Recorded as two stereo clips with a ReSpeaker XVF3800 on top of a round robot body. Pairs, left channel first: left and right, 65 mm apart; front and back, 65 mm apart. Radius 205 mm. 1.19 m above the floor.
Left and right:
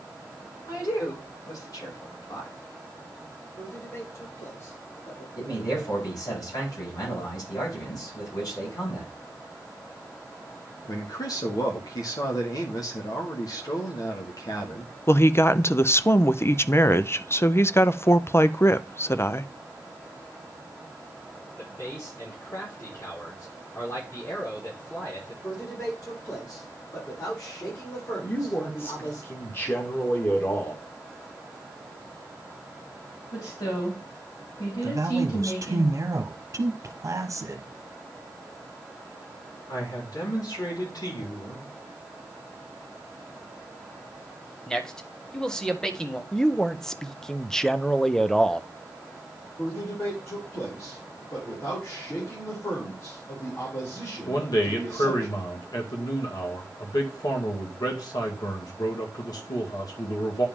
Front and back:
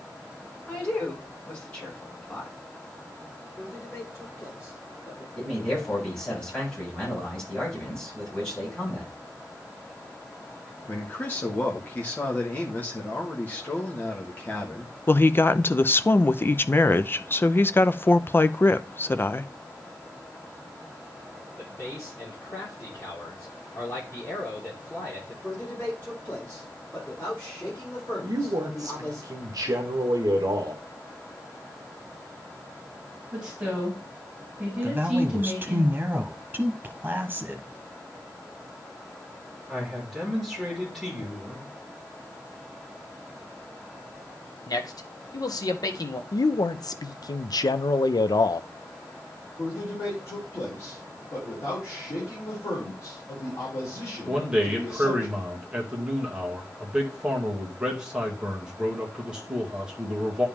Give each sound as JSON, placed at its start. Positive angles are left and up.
{"t": 0.7, "sound": "a woman speaking", "azimuth_deg": 70, "distance_m": 6.0}
{"t": 3.6, "sound": "a man speaking", "azimuth_deg": 45, "distance_m": 6.0}
{"t": 5.4, "sound": "a man speaking", "azimuth_deg": 75, "distance_m": 5.5}
{"t": 10.9, "sound": "a man speaking", "azimuth_deg": 65, "distance_m": 1.9}
{"t": 15.1, "sound": "a woman speaking", "azimuth_deg": 50, "distance_m": 0.7}
{"t": 21.6, "sound": "a man speaking", "azimuth_deg": 45, "distance_m": 7.5}
{"t": 25.4, "sound": "a man speaking", "azimuth_deg": 65, "distance_m": 7.5}
{"t": 28.2, "sound": "a man speaking", "azimuth_deg": 150, "distance_m": 1.6}
{"t": 33.3, "sound": "a woman speaking", "azimuth_deg": 100, "distance_m": 3.5}
{"t": 34.8, "sound": "a man speaking", "azimuth_deg": -120, "distance_m": 1.0}
{"t": 39.7, "sound": "a man speaking", "azimuth_deg": 85, "distance_m": 3.5}
{"t": 44.7, "sound": "a man speaking", "azimuth_deg": 10, "distance_m": 1.5}
{"t": 46.3, "sound": "a man speaking", "azimuth_deg": 10, "distance_m": 0.8}
{"t": 49.6, "sound": "a man speaking", "azimuth_deg": 45, "distance_m": 6.0}
{"t": 54.3, "sound": "a man speaking", "azimuth_deg": 105, "distance_m": 2.5}